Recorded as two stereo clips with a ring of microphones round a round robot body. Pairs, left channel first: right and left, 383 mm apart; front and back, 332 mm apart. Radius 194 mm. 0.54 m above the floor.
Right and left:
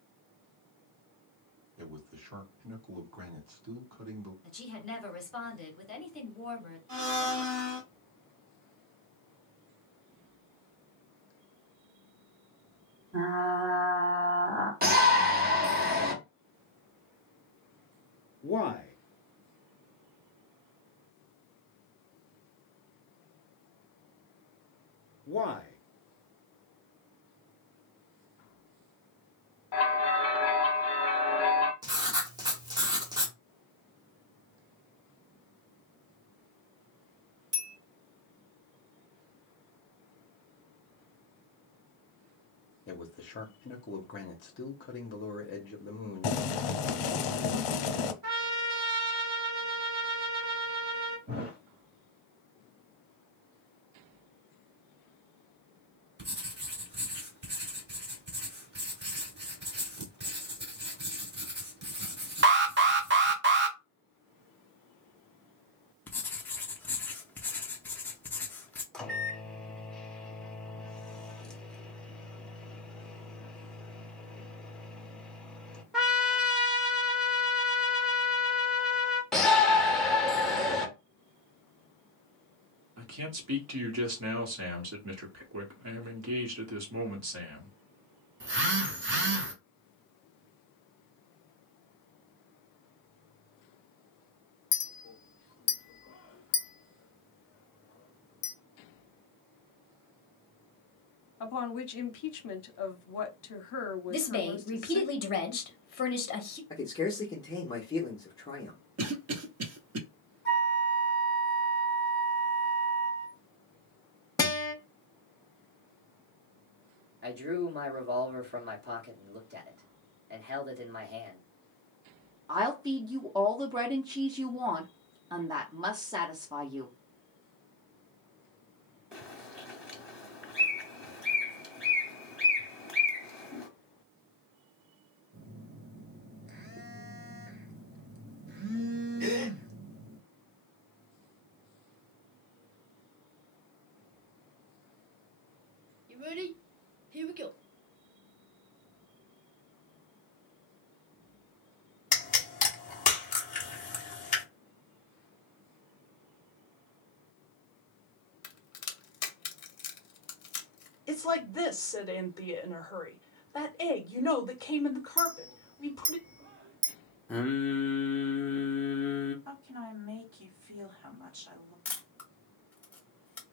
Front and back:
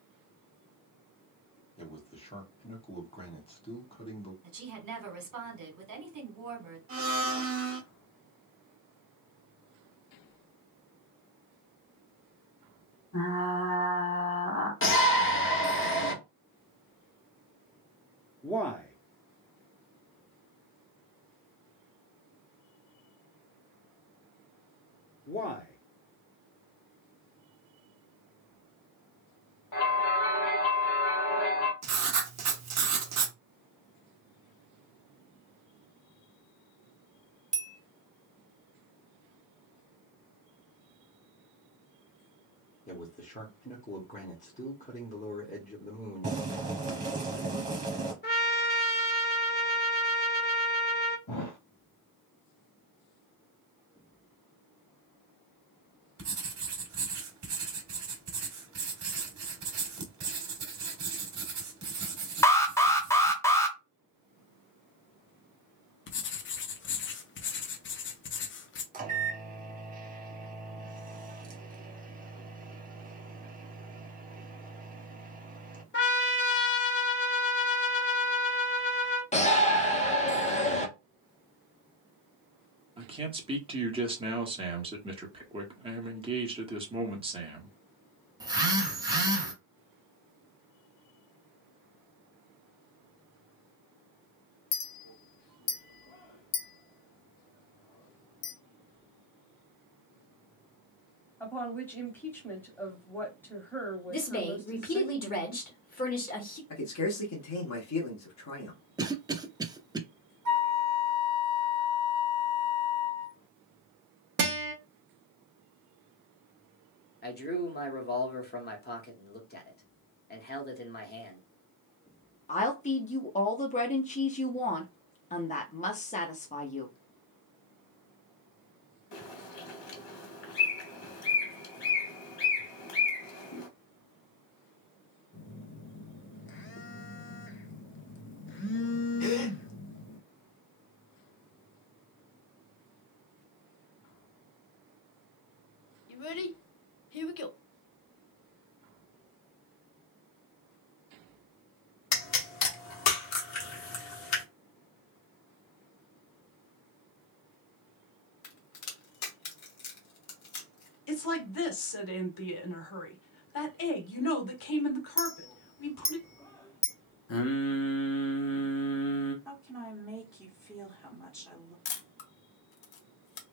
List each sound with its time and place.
1.8 s a man speaking: 65° left, 1.7 m
4.4 s a woman speaking: straight behind, 1.8 m
6.9 s a blender: 135° left, 1.7 m
13.1 s frying: 35° left, 1.7 m
14.8 s a shout: 35° left, 1.5 m
18.4 s a man speaking: 80° right, 0.6 m
25.3 s a man speaking: 50° right, 0.7 m
29.7 s a bell: 40° right, 1.3 m
31.8 s writing: 165° left, 1.2 m
37.5 s a bell: 115° left, 1.9 m
42.9 s a man speaking: 55° right, 0.9 m
46.2 s boiling: 110° right, 0.6 m
48.2 s a trumpet: 55° left, 1.1 m
51.3 s a thud: 25° left, 1.8 m
56.2 s writing: 150° left, 1.6 m
62.4 s an alarm: 75° left, 0.7 m
66.1 s writing: 10° right, 0.6 m
68.9 s a microwave: 175° right, 0.7 m
75.9 s a trumpet: 5° left, 0.9 m
79.3 s a shout: 5° right, 1.2 m
83.0 s a man speaking: 115° left, 1.4 m
88.4 s a phone buzzing: 110° left, 1.1 m
94.7 s a clink: 35° right, 0.8 m
101.4 s a woman speaking: 80° right, 0.9 m
104.1 s a woman speaking: 45° right, 1.1 m
106.7 s a man speaking: 15° right, 0.9 m
109.0 s a cough: 105° left, 0.8 m
110.5 s a flute: 175° right, 1.5 m
114.4 s a guitar: 165° right, 1.1 m
117.2 s a man speaking: 45° left, 1.4 m
122.5 s a woman speaking: 25° left, 0.6 m
129.1 s a bird: straight ahead, 1.5 m
135.3 s a phone buzzing: 40° left, 0.7 m
139.2 s a gasp: 25° left, 1.5 m
146.1 s a child speaking: 20° left, 0.8 m
152.1 s a pop: 25° right, 1.3 m
158.4 s a crack: 45° right, 0.9 m
161.1 s a woman speaking: 10° right, 1.3 m
165.2 s a clink: 75° left, 0.7 m
167.3 s singing: 5° right, 0.8 m
169.4 s a woman speaking: 95° left, 1.5 m
171.8 s a camera shutter: 5° right, 0.8 m